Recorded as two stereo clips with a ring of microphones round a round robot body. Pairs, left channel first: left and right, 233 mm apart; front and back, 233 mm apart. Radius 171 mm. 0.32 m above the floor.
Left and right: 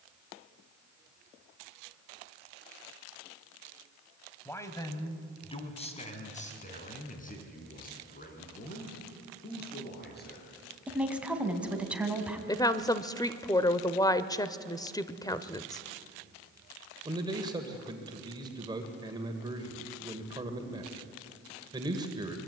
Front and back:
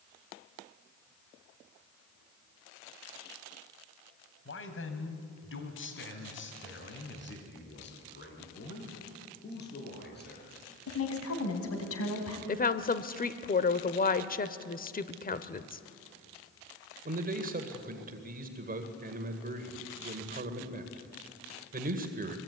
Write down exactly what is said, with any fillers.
Why then, don't stand staring as if you wasn't afraid, woman. Who's the wiser? It makes covenants with eternal power. They found some street porter with a wide chest and his stupid countenance. On the day subsequent to these devout men met buried, when the Parliament met, the new spirit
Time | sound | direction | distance
4.5 | a man speaking | 10° left | 3 m
10.9 | a woman speaking | 5° right | 3.5 m
12.5 | a woman speaking | 25° left | 1.0 m
17.1 | a man speaking | 155° right | 1.9 m